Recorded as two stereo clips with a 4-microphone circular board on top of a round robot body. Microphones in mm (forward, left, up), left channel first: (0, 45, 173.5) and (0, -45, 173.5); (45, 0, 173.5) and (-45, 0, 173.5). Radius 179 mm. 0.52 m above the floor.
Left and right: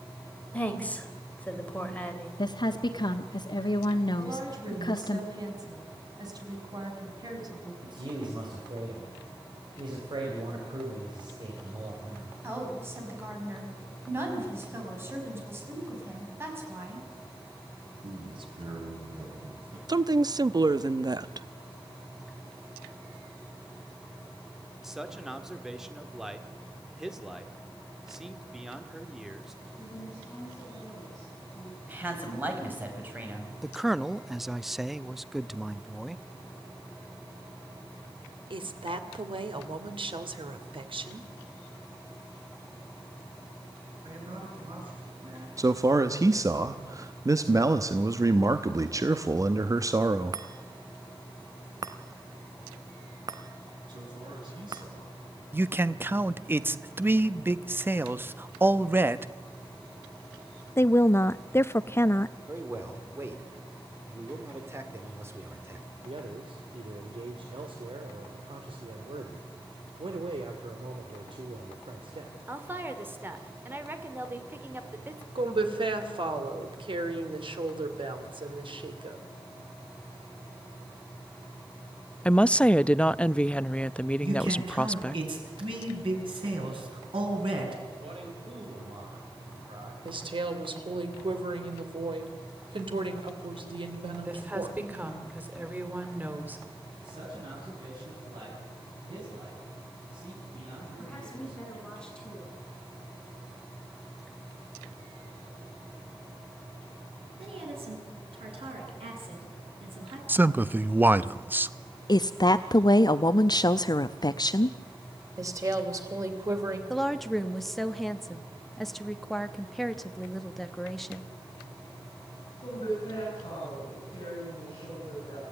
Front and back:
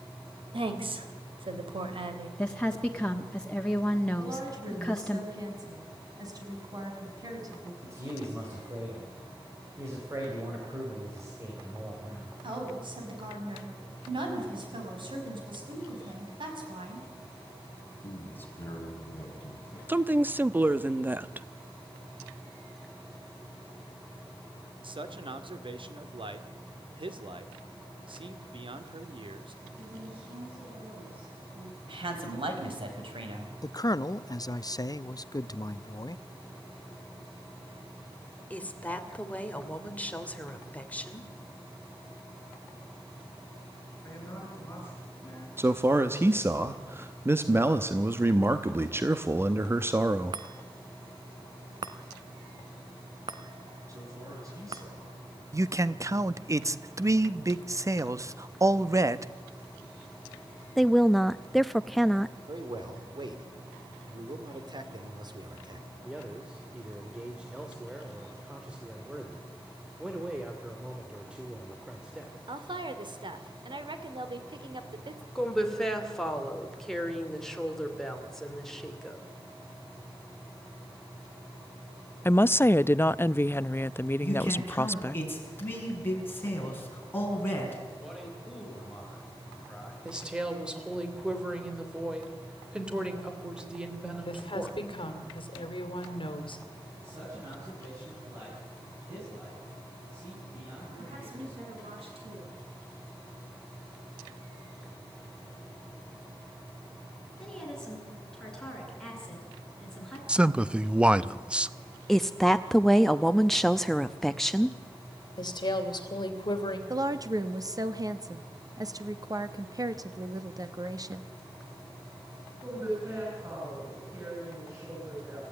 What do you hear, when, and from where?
0.5 s a woman speaking: 165° left, 3 m
2.4 s a woman speaking: 75° left, 1.5 m
4.2 s a woman speaking: 135° right, 5 m
7.8 s a man speaking: 120° right, 4 m
12.4 s a woman speaking: 155° right, 6 m
18.0 s a man speaking: 70° right, 4.5 m
19.9 s a woman speaking: 115° right, 1.0 m
24.8 s a man speaking: 175° right, 2 m
29.6 s a woman speaking: 175° right, 8 m
31.9 s a woman speaking: 160° right, 4.5 m
33.6 s a man speaking: 5° right, 0.9 m
38.5 s a woman speaking: 75° right, 2.5 m
44.0 s a woman speaking: 65° right, 8 m
45.6 s a man speaking: 125° right, 1.1 m
50.3 s a chime: 140° right, 0.7 m
53.9 s a man speaking: 130° right, 9 m
55.5 s a man speaking: 145° right, 1.1 m
60.8 s a woman speaking: 90° left, 0.7 m
62.5 s a man speaking: 150° right, 3 m
66.0 s a man speaking: 100° right, 2 m
72.5 s a woman speaking: 155° right, 2.5 m
75.3 s a woman speaking: 85° right, 3 m
82.2 s a woman speaking: 25° left, 0.6 m
84.2 s a man speaking: 70° right, 6 m
88.0 s a man speaking: 95° right, 4.5 m
90.0 s a woman speaking: 100° right, 3.5 m
94.2 s a woman speaking: 20° right, 2.5 m
97.0 s a man speaking: 120° right, 7.5 m
101.0 s a woman speaking: 170° left, 7.5 m
107.4 s a woman speaking: 85° right, 7 m
110.3 s a man speaking: 120° right, 0.9 m
112.1 s a woman speaking: 85° left, 0.8 m
115.4 s a woman speaking: 40° right, 3 m
116.9 s a woman speaking: 175° left, 1.5 m
122.6 s a woman speaking: 125° left, 8.5 m